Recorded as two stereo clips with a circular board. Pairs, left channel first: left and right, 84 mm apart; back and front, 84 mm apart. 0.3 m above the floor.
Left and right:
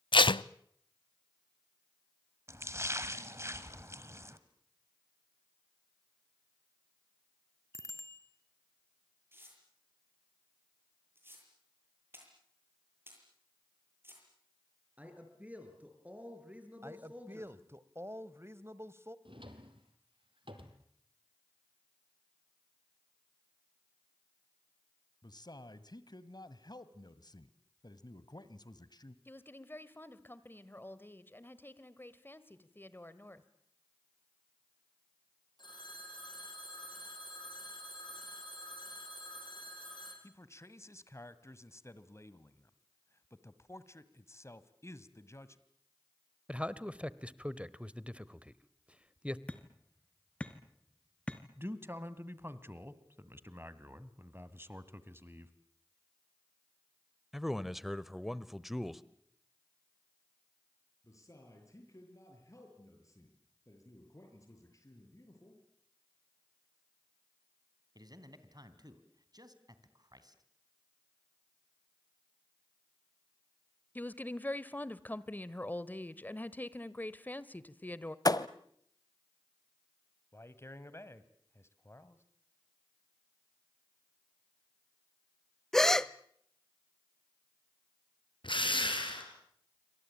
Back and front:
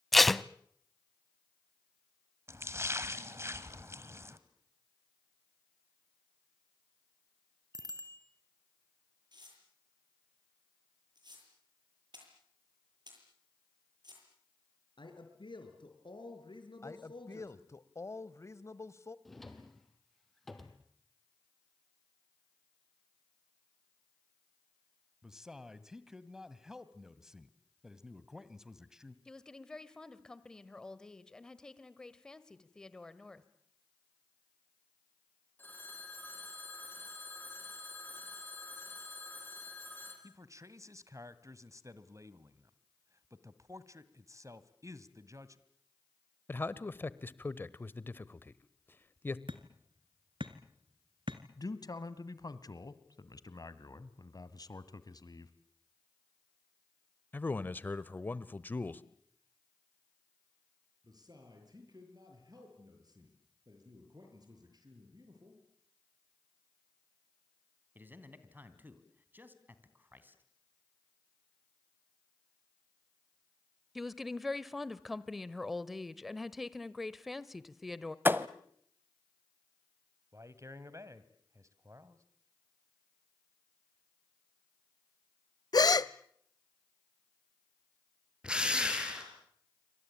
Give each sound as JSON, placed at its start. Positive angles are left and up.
{"t": 0.1, "sound": "tape being pulled", "azimuth_deg": 95, "distance_m": 0.5}
{"t": 2.5, "sound": "a splash", "azimuth_deg": -45, "distance_m": 1.5}
{"t": 7.7, "sound": "a bicycle bell", "azimuth_deg": 35, "distance_m": 2.5}
{"t": 9.3, "sound": "tearing paper", "azimuth_deg": -30, "distance_m": 9.0}
{"t": 15.0, "sound": "a man speaking", "azimuth_deg": -165, "distance_m": 5.0}
{"t": 16.8, "sound": "a man speaking", "azimuth_deg": -140, "distance_m": 1.2}
{"t": 19.2, "sound": "a drawer", "azimuth_deg": -90, "distance_m": 2.5}
{"t": 25.2, "sound": "a man speaking", "azimuth_deg": 85, "distance_m": 1.6}
{"t": 29.2, "sound": "a woman speaking", "azimuth_deg": 110, "distance_m": 1.5}
{"t": 35.6, "sound": "a phone ringing", "azimuth_deg": 115, "distance_m": 6.5}
{"t": 40.2, "sound": "a man speaking", "azimuth_deg": 40, "distance_m": 1.6}
{"t": 46.5, "sound": "a man speaking", "azimuth_deg": -150, "distance_m": 0.9}
{"t": 49.5, "sound": "hammering", "azimuth_deg": 15, "distance_m": 2.0}
{"t": 51.6, "sound": "a man speaking", "azimuth_deg": -150, "distance_m": 1.6}
{"t": 57.3, "sound": "a man speaking", "azimuth_deg": -175, "distance_m": 0.9}
{"t": 61.0, "sound": "a man speaking", "azimuth_deg": 40, "distance_m": 7.0}
{"t": 68.0, "sound": "a man speaking", "azimuth_deg": -65, "distance_m": 2.5}
{"t": 74.0, "sound": "a woman speaking", "azimuth_deg": 85, "distance_m": 1.0}
{"t": 78.2, "sound": "a thud", "azimuth_deg": 60, "distance_m": 0.8}
{"t": 80.3, "sound": "a man speaking", "azimuth_deg": 40, "distance_m": 1.8}
{"t": 85.7, "sound": "a gasp", "azimuth_deg": 170, "distance_m": 0.7}
{"t": 88.4, "sound": "a drill", "azimuth_deg": 80, "distance_m": 4.5}